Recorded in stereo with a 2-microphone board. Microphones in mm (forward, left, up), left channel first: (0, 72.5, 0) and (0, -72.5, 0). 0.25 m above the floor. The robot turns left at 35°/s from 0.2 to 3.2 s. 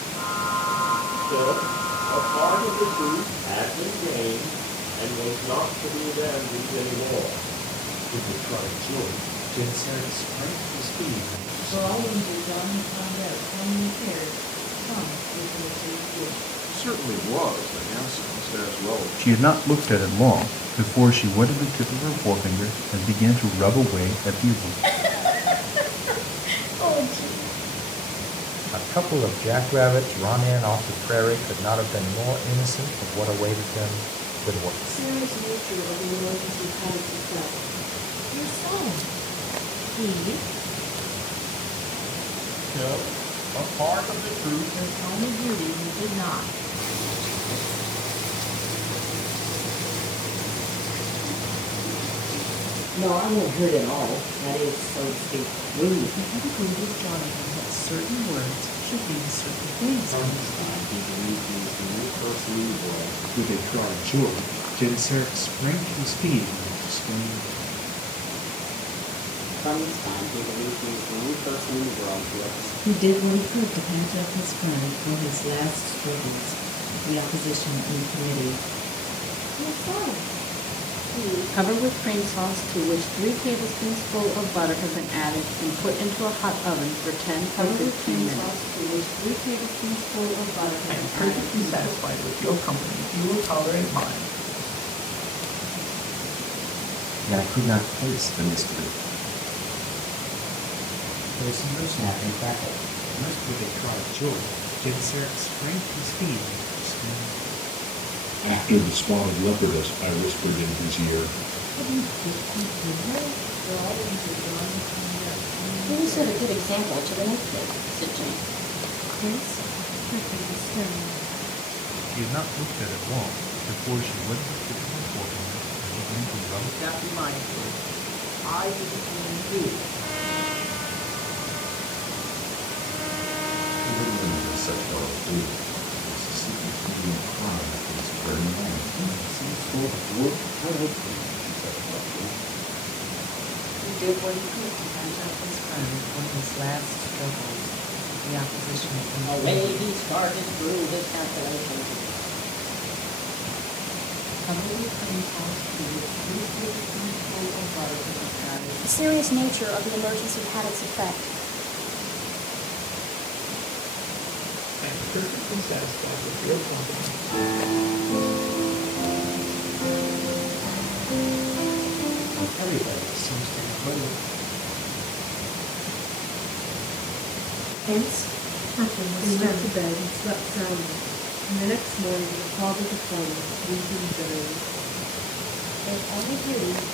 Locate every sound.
1.3 s a man speaking: 100° left, 4.5 m; by 7.4 s 30° left, 4.5 m
8.1 s a man speaking: 30° left (ahead or behind), 4.5 m
11.7 s a woman speaking: 40° left (ahead or behind), 2 m
16.7 s a man speaking: 10° left (ahead or behind), 1.3 m
19.2 s a man speaking: 20° left (ahead or behind), 1.0 m
24.8 s a giggle: 50° left (ahead or behind), 1.6 m
28.7 s a man speaking: 20° right (ahead or behind), 1.0 m
34.8 s a woman speaking: 20° left (ahead or behind), 3 m
38.3 s a woman speaking: 55° left (ahead or behind), 1.9 m
42.7 s a man speaking: 15° right (ahead or behind), 1.5 m
44.7 s a woman speaking: 10° left (ahead or behind), 3 m
46.8 s boiling: 30° left (ahead or behind), 7 m
52.9 s a man speaking: centre (ahead or behind), 5 m
56.2 s a woman speaking: 15° left (ahead or behind), 1.6 m
60.1 s a man speaking: 65° left (ahead or behind), 3 m
63.4 s a man speaking: 65° left (ahead or behind), 3 m
69.6 s a man speaking: 45° left (ahead or behind), 5.5 m
72.8 s a woman speaking: 65° left (ahead or behind), 2.5 m
79.6 s a woman speaking: 35° left (ahead or behind), 6.5 m
81.5 s a woman speaking: 10° left (ahead or behind), 1.4 m
87.5 s a woman speaking: 30° left (ahead or behind), 2 m
90.9 s a man speaking: 20° left (ahead or behind), 2 m
97.3 s a man speaking: 25° right (ahead or behind), 1.5 m
101.4 s a man speaking: 15° left (ahead or behind), 6 m
103.5 s a man speaking: 50° left (ahead or behind), 2.0 m
108.4 s a man speaking: 50° left (ahead or behind), 3.5 m
111.8 s a woman speaking: 55° left (ahead or behind), 2 m
113.7 s a woman speaking: 20° left (ahead or behind), 4.5 m
115.9 s a woman speaking: 25° left (ahead or behind), 2.5 m
119.2 s a woman speaking: 60° left (ahead or behind), 2.5 m
122.1 s a man speaking: 10° right (ahead or behind), 1.0 m
126.8 s a woman speaking: 15° left (ahead or behind), 2.5 m
130.0 s a trumpet: 5° left (ahead or behind), 1.5 m
133.8 s a man speaking: 45° left (ahead or behind), 2.5 m
139.0 s a man speaking: 50° left (ahead or behind), 6.5 m
143.8 s a woman speaking: 10° left (ahead or behind), 1.8 m
149.3 s a man speaking: 40° left (ahead or behind), 2.5 m
154.4 s a woman speaking: 30° left (ahead or behind), 1.9 m
158.8 s a woman speaking: 20° right (ahead or behind), 1.1 m
164.8 s a man speaking: 70° left (ahead or behind), 4.5 m
167.3 s a piano: 40° left (ahead or behind), 1.9 m
172.6 s a man speaking: 30° left (ahead or behind), 2 m
177.9 s a woman speaking: 10° left (ahead or behind), 3 m
179.2 s a woman speaking: 5° left (ahead or behind), 5 m
185.8 s a woman speaking: 60° left (ahead or behind), 5 m